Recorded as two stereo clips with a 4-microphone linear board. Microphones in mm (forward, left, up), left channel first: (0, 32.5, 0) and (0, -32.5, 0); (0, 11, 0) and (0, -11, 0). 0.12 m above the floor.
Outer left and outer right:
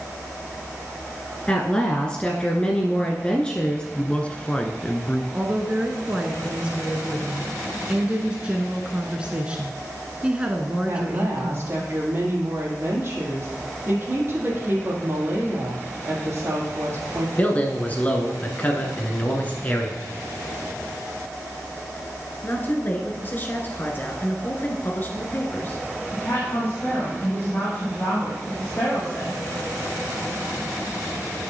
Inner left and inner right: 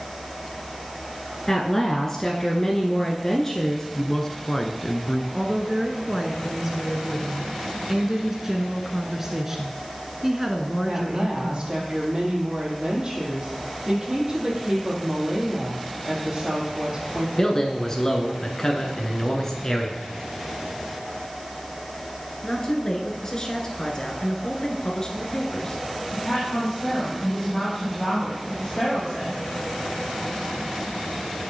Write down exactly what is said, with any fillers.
At last, after many more adventures, he must fight and bring. Although very quiet in his way of living and in his general conversation, he had a larger income. At last, after many more adventures, he came to the Cape of Malaya at the southwest point. The building was low but covered an enormous area. Not too late with Missus Shad's cards out and the whole thing published in the papers. The cat found Sparrow and was about to devour it, but the sparrow said,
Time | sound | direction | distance
1.5 | a woman speaking | 15° left (ahead or behind) | 1.3 m
4.0 | a man speaking | 20° left (ahead or behind) | 1.1 m
5.3 | a woman speaking | 15° right (ahead or behind) | 1.1 m
10.9 | a woman speaking | 35° right (ahead or behind) | 5 m
17.4 | a man speaking | 25° left (ahead or behind) | 1.7 m
22.4 | a woman speaking | 30° left (ahead or behind) | 1.9 m
26.1 | a woman speaking | 25° left (ahead or behind) | 6 m